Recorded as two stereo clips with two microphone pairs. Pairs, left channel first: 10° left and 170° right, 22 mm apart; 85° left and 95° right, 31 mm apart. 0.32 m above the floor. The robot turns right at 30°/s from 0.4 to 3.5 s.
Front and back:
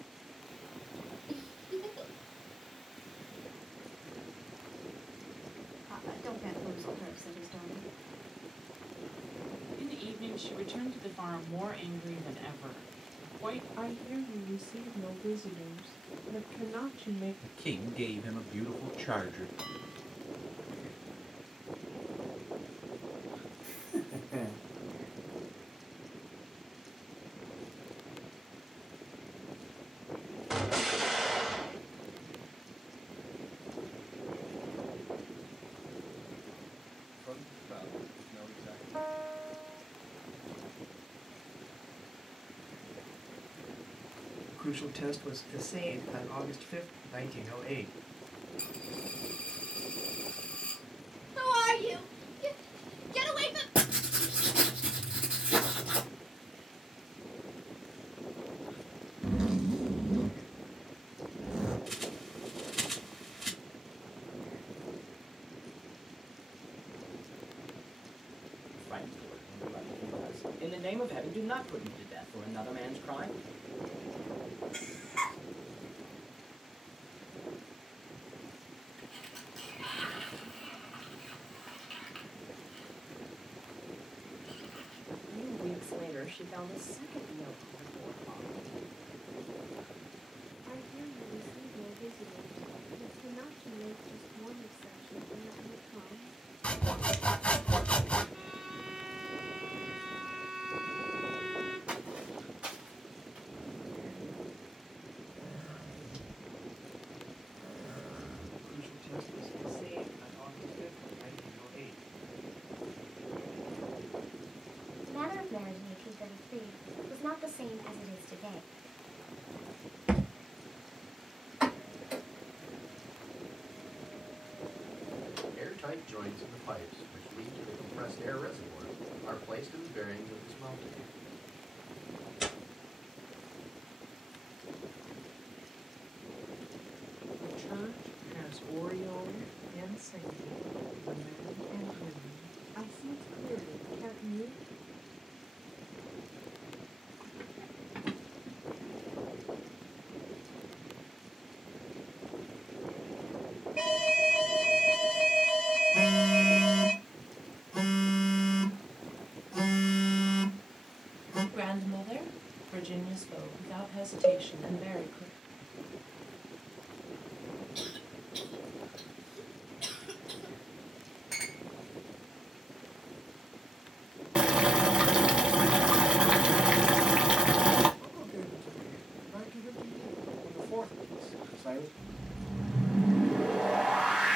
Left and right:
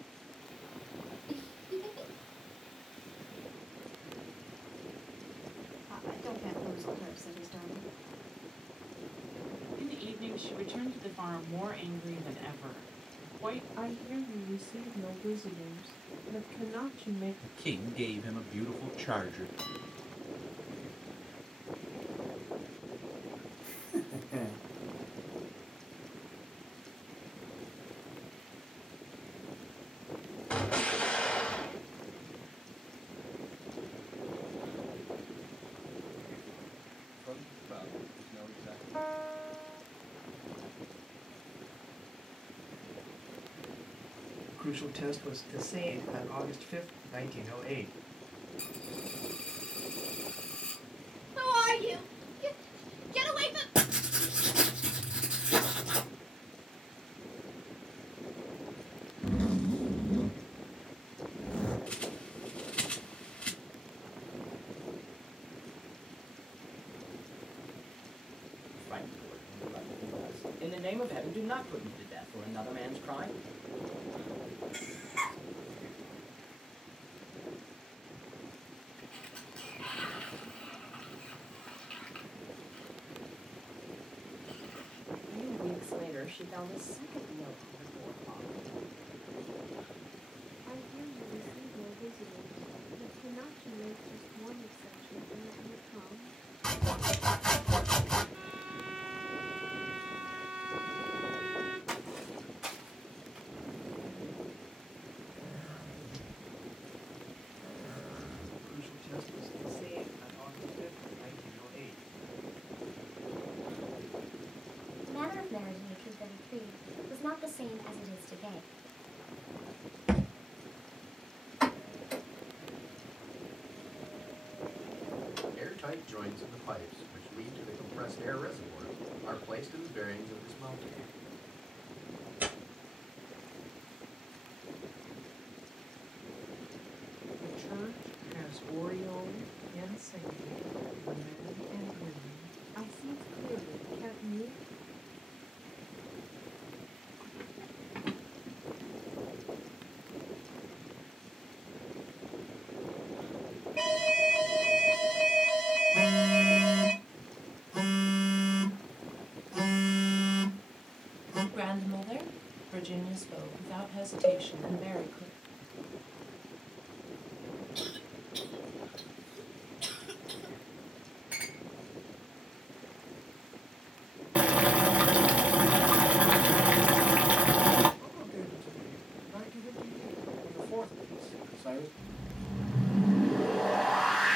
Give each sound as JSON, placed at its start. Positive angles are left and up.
{"t": 1.3, "sound": "a giggle", "azimuth_deg": 135, "distance_m": 2.0}
{"t": 5.9, "sound": "a woman speaking", "azimuth_deg": -160, "distance_m": 2.0}
{"t": 9.8, "sound": "a woman speaking", "azimuth_deg": -105, "distance_m": 1.6}
{"t": 13.8, "sound": "a woman speaking", "azimuth_deg": -155, "distance_m": 1.5}
{"t": 17.4, "sound": "a man speaking", "azimuth_deg": 40, "distance_m": 1.1}
{"t": 19.6, "sound": "a bell", "azimuth_deg": 140, "distance_m": 0.6}
{"t": 23.6, "sound": "laughter", "azimuth_deg": 135, "distance_m": 0.9}
{"t": 30.5, "sound": "an explosion", "azimuth_deg": 115, "distance_m": 0.7}
{"t": 37.1, "sound": "a man speaking", "azimuth_deg": -85, "distance_m": 1.3}
{"t": 38.9, "sound": "a piano", "azimuth_deg": 150, "distance_m": 0.9}
{"t": 44.5, "sound": "a man speaking", "azimuth_deg": -60, "distance_m": 1.1}
{"t": 48.6, "sound": "a dropped coin", "azimuth_deg": 30, "distance_m": 0.7}
{"t": 51.4, "sound": "a shout", "azimuth_deg": -95, "distance_m": 1.0}
{"t": 53.8, "sound": "writing", "azimuth_deg": -155, "distance_m": 1.7}
{"t": 59.2, "sound": "a zipper", "azimuth_deg": 130, "distance_m": 1.1}
{"t": 61.9, "sound": "a bird", "azimuth_deg": 105, "distance_m": 0.7}
{"t": 68.8, "sound": "a man speaking", "azimuth_deg": -115, "distance_m": 0.9}
{"t": 74.7, "sound": "breathing", "azimuth_deg": 35, "distance_m": 1.5}
{"t": 79.0, "sound": "a sliding door", "azimuth_deg": 100, "distance_m": 0.9}
{"t": 85.1, "sound": "a woman speaking", "azimuth_deg": -130, "distance_m": 1.3}
{"t": 90.7, "sound": "a woman speaking", "azimuth_deg": -115, "distance_m": 1.4}
{"t": 96.6, "sound": "sawing", "azimuth_deg": 20, "distance_m": 0.8}
{"t": 98.3, "sound": "a violin", "azimuth_deg": -115, "distance_m": 1.4}
{"t": 101.9, "sound": "footsteps", "azimuth_deg": 170, "distance_m": 1.0}
{"t": 103.5, "sound": "a zipper", "azimuth_deg": -165, "distance_m": 1.6}
{"t": 108.6, "sound": "a man speaking", "azimuth_deg": -160, "distance_m": 1.6}
{"t": 115.0, "sound": "a woman speaking", "azimuth_deg": 180, "distance_m": 1.3}
{"t": 120.1, "sound": "a thud", "azimuth_deg": -165, "distance_m": 1.1}
{"t": 121.6, "sound": "a pop", "azimuth_deg": 150, "distance_m": 1.9}
{"t": 125.6, "sound": "a man speaking", "azimuth_deg": 180, "distance_m": 2.0}
{"t": 132.4, "sound": "tearing paper", "azimuth_deg": -90, "distance_m": 1.0}
{"t": 137.4, "sound": "a woman speaking", "azimuth_deg": -110, "distance_m": 0.8}
{"t": 142.8, "sound": "a woman speaking", "azimuth_deg": -155, "distance_m": 1.7}
{"t": 147.2, "sound": "running footsteps", "azimuth_deg": -155, "distance_m": 1.9}
{"t": 153.8, "sound": "an alarm", "azimuth_deg": -175, "distance_m": 1.1}
{"t": 155.9, "sound": "a phone buzzing", "azimuth_deg": -50, "distance_m": 0.6}
{"t": 161.6, "sound": "a woman speaking", "azimuth_deg": -175, "distance_m": 1.5}
{"t": 164.2, "sound": "a cowbell", "azimuth_deg": 35, "distance_m": 0.5}
{"t": 167.8, "sound": "a cough", "azimuth_deg": -170, "distance_m": 1.6}
{"t": 171.3, "sound": "a clink", "azimuth_deg": -100, "distance_m": 1.4}
{"t": 174.3, "sound": "boiling", "azimuth_deg": -130, "distance_m": 0.6}
{"t": 178.0, "sound": "a man speaking", "azimuth_deg": -135, "distance_m": 0.9}
{"t": 180.4, "sound": "a man speaking", "azimuth_deg": -165, "distance_m": 1.1}
{"t": 182.0, "sound": "a whoosh", "azimuth_deg": 160, "distance_m": 2.0}